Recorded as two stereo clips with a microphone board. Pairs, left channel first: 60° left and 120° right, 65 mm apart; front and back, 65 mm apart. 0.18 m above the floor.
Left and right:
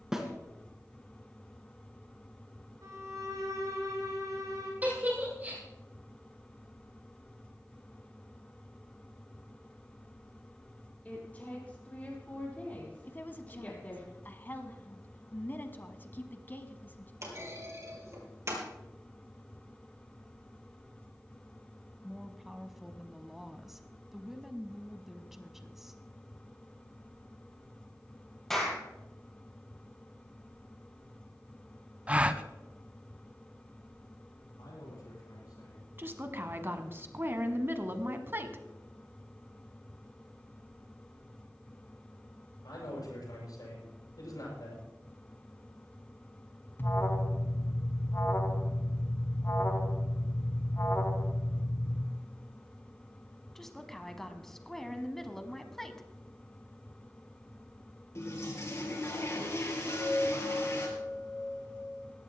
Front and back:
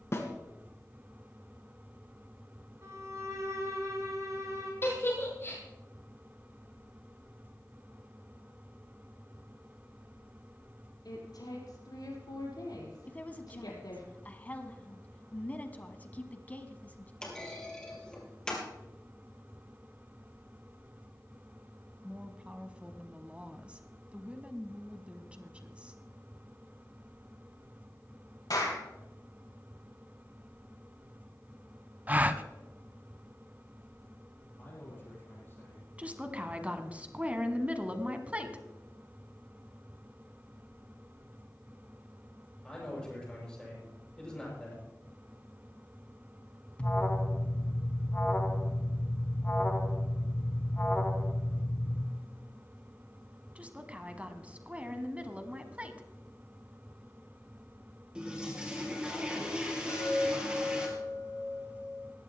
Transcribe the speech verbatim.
It takes three or four days. If there was a giant, a hellhound, a minotaur to keep the gate of this more powerful than the laws, the women ruled their churches. Just look how I got him square in the middle of my plate. I know what you were trying to say. It is not that. Just look how I got him square in the middle of my plate.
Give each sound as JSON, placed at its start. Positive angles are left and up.
{"t": 0.1, "sound": "a snare drum", "azimuth_deg": -40, "distance_m": 2.5}
{"t": 2.8, "sound": "a violin", "azimuth_deg": -145, "distance_m": 7.5}
{"t": 4.8, "sound": "a giggle", "azimuth_deg": -55, "distance_m": 4.0}
{"t": 11.1, "sound": "a woman speaking", "azimuth_deg": -5, "distance_m": 6.0}
{"t": 13.1, "sound": "a woman speaking", "azimuth_deg": 40, "distance_m": 1.3}
{"t": 17.2, "sound": "a clunk", "azimuth_deg": -80, "distance_m": 4.0}
{"t": 22.0, "sound": "a woman speaking", "azimuth_deg": 165, "distance_m": 1.0}
{"t": 28.5, "sound": "a clap", "azimuth_deg": -25, "distance_m": 4.0}
{"t": 32.1, "sound": "a gasp", "azimuth_deg": -160, "distance_m": 0.7}
{"t": 34.6, "sound": "a man speaking", "azimuth_deg": 55, "distance_m": 6.0}
{"t": 36.0, "sound": "a woman speaking", "azimuth_deg": -130, "distance_m": 1.2}
{"t": 42.6, "sound": "a man speaking", "azimuth_deg": 80, "distance_m": 8.0}
{"t": 46.8, "sound": "an alarm", "azimuth_deg": 55, "distance_m": 1.3}
{"t": 53.5, "sound": "a woman speaking", "azimuth_deg": 140, "distance_m": 1.2}
{"t": 58.1, "sound": "a toilet flushing", "azimuth_deg": 105, "distance_m": 3.0}
{"t": 59.9, "sound": "a chime", "azimuth_deg": 40, "distance_m": 3.0}